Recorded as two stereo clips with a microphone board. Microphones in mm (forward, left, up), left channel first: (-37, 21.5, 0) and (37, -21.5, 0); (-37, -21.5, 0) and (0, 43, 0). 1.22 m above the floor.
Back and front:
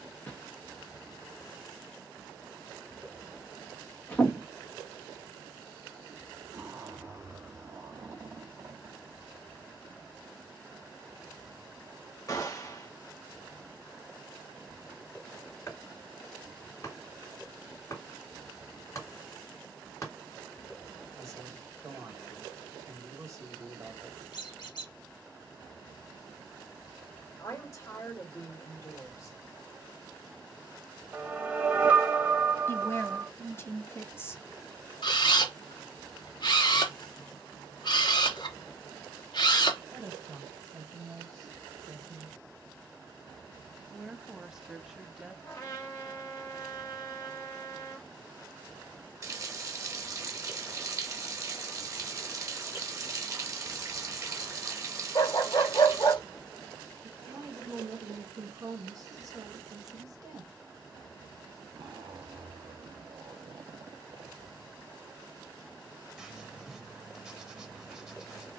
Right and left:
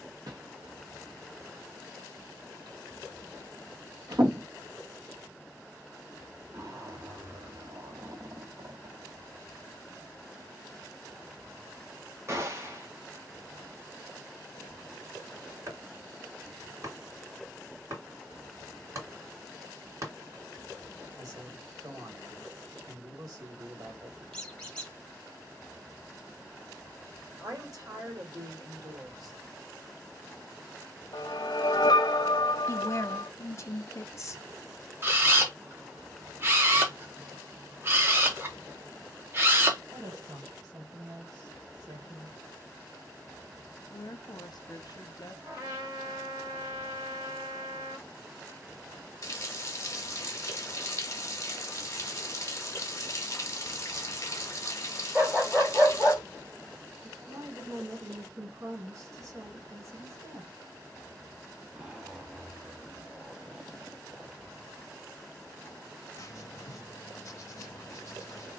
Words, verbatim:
Go on, and we'll see you about that. I am tired of being indoors. Beware of fainting fits. Let us talk something else, said he. Wherefore Scripture doth Why did my mother make him promise to sell the place at his death?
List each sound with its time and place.
0.3 s a whoosh: 80° left, 1.0 m
6.5 s a zipper: 20° left, 1.2 m
12.3 s a gunshot: 105° left, 1.1 m
15.7 s chopping: 100° left, 2.0 m
21.1 s a man speaking: 25° left, 1.4 m
24.3 s a squeak: 160° left, 1.0 m
27.4 s a woman speaking: 95° left, 1.7 m
31.1 s a whoosh: 100° right, 0.6 m
32.7 s a woman speaking: 155° right, 0.7 m
35.0 s a camera shutter: 120° left, 0.8 m
39.9 s a woman speaking: 20° left, 1.4 m
43.9 s a woman speaking: 115° right, 0.7 m
45.4 s a trumpet: 100° left, 1.5 m
49.2 s a running tap: 75° right, 0.8 m
55.1 s a dog barking: 135° left, 1.6 m
57.0 s a woman speaking: 15° left, 1.5 m
61.7 s a zipper: 20° right, 0.8 m
66.2 s writing: 110° right, 0.7 m